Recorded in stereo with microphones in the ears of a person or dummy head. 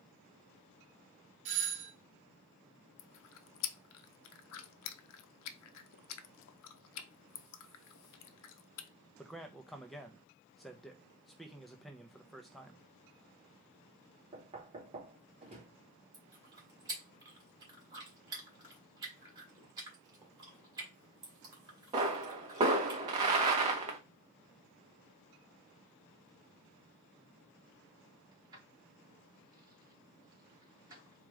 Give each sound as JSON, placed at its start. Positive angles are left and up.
{"t": 1.4, "sound": "a doorbell", "side_deg": -40, "distance_m": 1.0}
{"t": 3.0, "sound": "chewing", "side_deg": 75, "distance_m": 0.6}
{"t": 9.2, "sound": "a man speaking", "side_deg": 5, "distance_m": 0.7}
{"t": 14.3, "sound": "knocking", "side_deg": -30, "distance_m": 1.2}
{"t": 16.1, "sound": "chewing", "side_deg": -25, "distance_m": 2.0}
{"t": 21.9, "sound": "a pop", "side_deg": -20, "distance_m": 0.8}
{"t": 28.3, "sound": "keys jangling", "side_deg": -20, "distance_m": 2.0}